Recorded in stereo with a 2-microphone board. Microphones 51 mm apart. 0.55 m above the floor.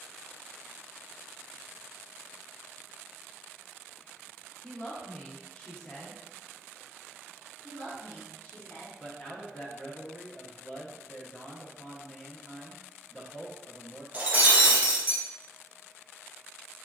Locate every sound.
4.6 s a woman speaking: 20° left (ahead or behind), 0.6 m
7.6 s a woman speaking: 30° left (ahead or behind), 1.7 m
9.0 s a man speaking: 20° left (ahead or behind), 0.6 m
14.1 s breaking glass: 25° right (ahead or behind), 0.8 m